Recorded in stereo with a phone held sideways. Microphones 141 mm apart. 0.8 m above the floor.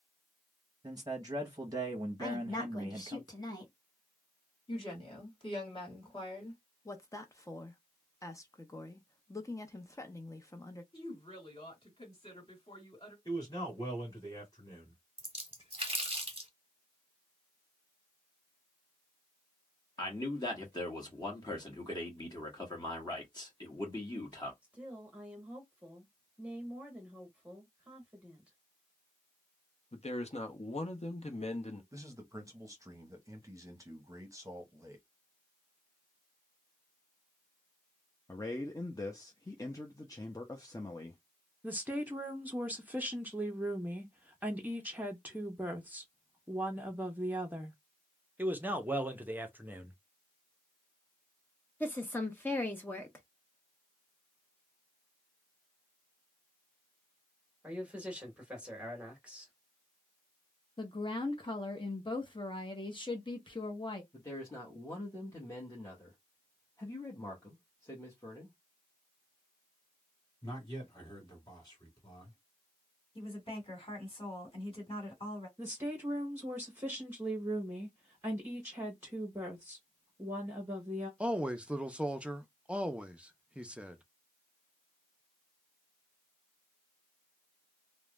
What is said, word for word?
Since that dreadful day when Baron Henry had come... I am not going to shoot tonight. Eugenio, the young man inquired. What's that for? Asked Grigori, looking at him threateningly from under... You really ought to consider before you utter... It was now well into the afternoon. I knew that if there was one person who could aid me to recover my rights, it would be you, Tom. Still, I am hopeful, nay, more than hopeful, confident. But there is not one of them to mend and... This is the principal stream that empties into Great Salt Lake. Arrayed in this, he entered the chamber of Semele. The staterooms were sufficiently roomy, and each had two berths, one above the other. It was now well into the afternoon. This is some fairy's work. Are you a physician, Professor Aronnax? The ground color in both varieties should be pure white. But there is not one of them to mend another. Have you read Markham? Said Miss Vernon. Not yet, I heard their boss reply. He was a banker, heart and soul, and he did not at all... Re- the staterooms were sufficiently roomy, and each had two berths, one above the other. Always, little soldier, always, he said.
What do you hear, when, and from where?
0.8 s a man speaking: 25° right (ahead or behind), 0.9 m
2.2 s a woman speaking: 30° left (ahead or behind), 1.0 m
4.7 s a woman speaking: 40° left (ahead or behind), 1.9 m
6.8 s a woman speaking: 25° left (ahead or behind), 0.7 m
10.9 s a woman speaking: 40° left (ahead or behind), 2.0 m
13.2 s a man speaking: 30° left (ahead or behind), 2 m
15.2 s a splash: 45° right (ahead or behind), 0.7 m
20.0 s a man speaking: 30° left (ahead or behind), 1.3 m
24.6 s a woman speaking: 10° right (ahead or behind), 1.2 m
29.9 s a man speaking: 50° left (ahead or behind), 0.7 m
31.9 s a man speaking: 25° right (ahead or behind), 0.9 m
38.3 s a man speaking: 25° left (ahead or behind), 0.5 m
41.6 s a woman speaking: 10° right (ahead or behind), 0.6 m
48.4 s a man speaking: 15° right (ahead or behind), 0.6 m
51.8 s a woman speaking: 15° left (ahead or behind), 0.6 m
57.6 s a man speaking: 10° right (ahead or behind), 1.2 m
60.8 s a woman speaking: 35° left (ahead or behind), 0.7 m
64.1 s a man speaking: 20° left (ahead or behind), 1.1 m
70.4 s a man speaking: 30° left (ahead or behind), 2 m
73.2 s a woman speaking: 40° left (ahead or behind), 2 m
75.6 s a woman speaking: 15° right (ahead or behind), 1.0 m
81.2 s a man speaking: 5° right (ahead or behind), 0.5 m